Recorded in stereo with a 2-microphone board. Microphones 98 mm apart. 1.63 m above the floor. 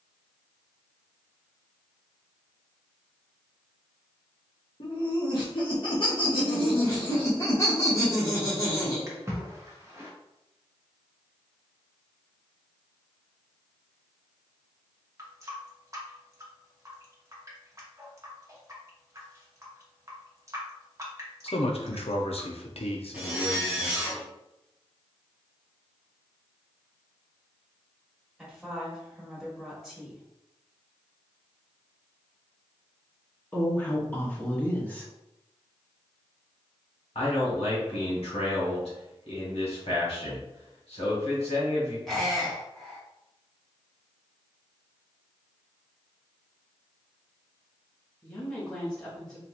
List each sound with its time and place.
4.8 s laughter: 55° left (ahead or behind), 1.5 m
6.2 s laughter: 30° left (ahead or behind), 1.5 m
9.1 s a splash: 25° right (ahead or behind), 0.9 m
15.2 s a running tap: 30° right (ahead or behind), 1.0 m
21.4 s a man speaking: 70° left (ahead or behind), 0.7 m
23.1 s a zipper: 15° right (ahead or behind), 1.0 m
28.4 s a woman speaking: centre (ahead or behind), 1.5 m
33.5 s a woman speaking: 15° left (ahead or behind), 1.0 m
37.1 s a man speaking: 75° left (ahead or behind), 1.7 m
42.1 s a squeak: 5° left (ahead or behind), 1.4 m
48.2 s a woman speaking: 20° left (ahead or behind), 2.0 m